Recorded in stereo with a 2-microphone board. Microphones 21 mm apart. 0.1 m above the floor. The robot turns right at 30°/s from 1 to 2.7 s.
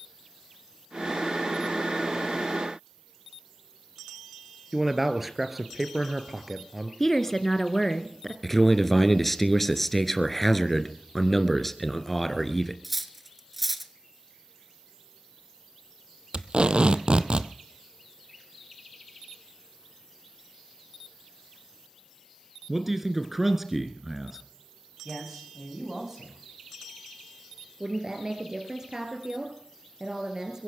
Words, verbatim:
She went about with scraps of paper in her pocket. Um, Peter said not a word, but I could only divine and distinguish that stakes were hazarded on numbers and on odd or even. What do you think of Kerensky? I asked. Yes, and you also. Wouldn't that make a difference, Copperfield? At all events,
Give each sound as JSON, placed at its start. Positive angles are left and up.
{"t": 4.7, "sound": "a man speaking", "side_deg": -10, "distance_m": 1.4}
{"t": 7.0, "sound": "a woman speaking", "side_deg": 15, "distance_m": 1.3}
{"t": 8.4, "sound": "a man speaking", "side_deg": 10, "distance_m": 1.2}
{"t": 12.8, "sound": "cutlery clinking", "side_deg": -5, "distance_m": 0.9}
{"t": 16.3, "sound": "tape being pulled", "side_deg": -60, "distance_m": 0.8}
{"t": 22.7, "sound": "a man speaking", "side_deg": -10, "distance_m": 1.5}
{"t": 25.1, "sound": "a man speaking", "side_deg": -20, "distance_m": 7.5}
{"t": 27.8, "sound": "a woman speaking", "side_deg": -30, "distance_m": 2.5}